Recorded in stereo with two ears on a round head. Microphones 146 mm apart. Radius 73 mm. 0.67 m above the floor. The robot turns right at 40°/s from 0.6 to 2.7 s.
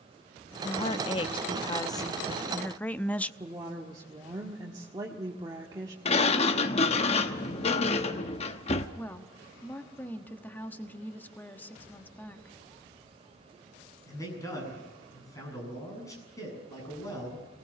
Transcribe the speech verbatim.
My heart ached because in her great measure the water was warm and slightly brackish. Well, Mark Brain took the house in Geneva Square six months back. And they dug and found a large pit like a well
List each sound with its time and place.
0.6 s a woman speaking: 30° left (ahead or behind), 0.5 m; by 3.3 s 10° left (ahead or behind), 0.5 m
3.4 s a woman speaking: 20° right (ahead or behind), 1.5 m
6.0 s a sliding door: 35° left (ahead or behind), 0.9 m
9.0 s a woman speaking: 10° left (ahead or behind), 1.4 m
14.1 s a man speaking: 20° left (ahead or behind), 7.5 m